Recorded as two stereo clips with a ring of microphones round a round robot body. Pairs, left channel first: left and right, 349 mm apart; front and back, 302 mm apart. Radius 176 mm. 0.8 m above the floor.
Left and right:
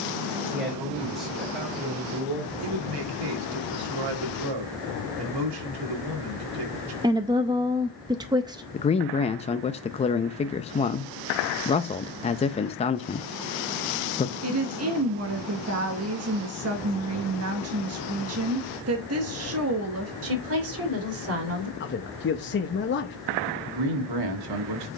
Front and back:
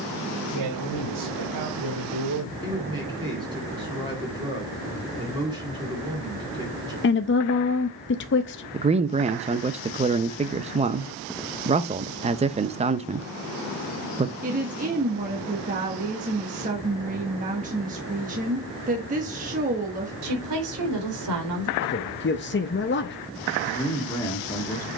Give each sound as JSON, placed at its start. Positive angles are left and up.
{"t": 0.5, "sound": "a man speaking", "azimuth_deg": -160, "distance_m": 3.0}
{"t": 2.6, "sound": "a man speaking", "azimuth_deg": -105, "distance_m": 2.0}
{"t": 7.0, "sound": "a woman speaking", "azimuth_deg": -20, "distance_m": 0.5}
{"t": 8.7, "sound": "a man speaking", "azimuth_deg": 140, "distance_m": 0.6}
{"t": 14.4, "sound": "a woman speaking", "azimuth_deg": -120, "distance_m": 1.3}
{"t": 20.2, "sound": "a woman speaking", "azimuth_deg": -140, "distance_m": 3.5}
{"t": 21.8, "sound": "a man speaking", "azimuth_deg": 40, "distance_m": 0.8}
{"t": 23.6, "sound": "a man speaking", "azimuth_deg": -80, "distance_m": 1.9}